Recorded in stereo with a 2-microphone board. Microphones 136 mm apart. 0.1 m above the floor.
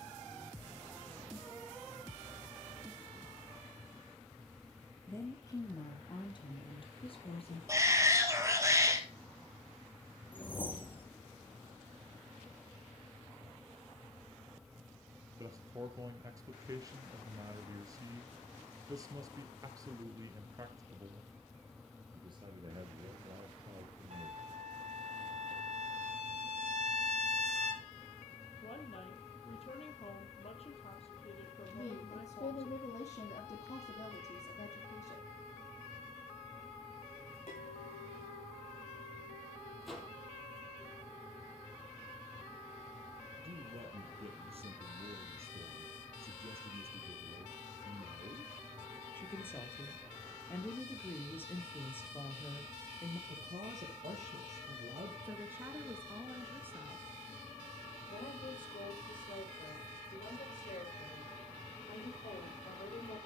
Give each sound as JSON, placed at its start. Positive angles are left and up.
{"t": 5.1, "sound": "a woman speaking", "side_deg": 20, "distance_m": 2.5}
{"t": 7.7, "sound": "a shout", "side_deg": -20, "distance_m": 2.0}
{"t": 10.3, "sound": "a whoosh", "side_deg": 10, "distance_m": 3.5}
{"t": 15.4, "sound": "a man speaking", "side_deg": -25, "distance_m": 1.5}
{"t": 22.1, "sound": "a man speaking", "side_deg": -35, "distance_m": 1.5}
{"t": 24.1, "sound": "a trumpet", "side_deg": -55, "distance_m": 2.0}
{"t": 28.6, "sound": "a woman speaking", "side_deg": 50, "distance_m": 3.0}
{"t": 31.7, "sound": "a woman speaking", "side_deg": 60, "distance_m": 4.5}
{"t": 37.5, "sound": "a clink", "side_deg": 55, "distance_m": 6.5}
{"t": 39.8, "sound": "a microwave", "side_deg": 0, "distance_m": 3.5}
{"t": 43.4, "sound": "a man speaking", "side_deg": -45, "distance_m": 2.5}
{"t": 49.1, "sound": "a woman speaking", "side_deg": 15, "distance_m": 2.5}
{"t": 53.3, "sound": "a woman speaking", "side_deg": -55, "distance_m": 3.0}
{"t": 55.2, "sound": "a woman speaking", "side_deg": -15, "distance_m": 1.1}
{"t": 58.1, "sound": "a woman speaking", "side_deg": 75, "distance_m": 7.0}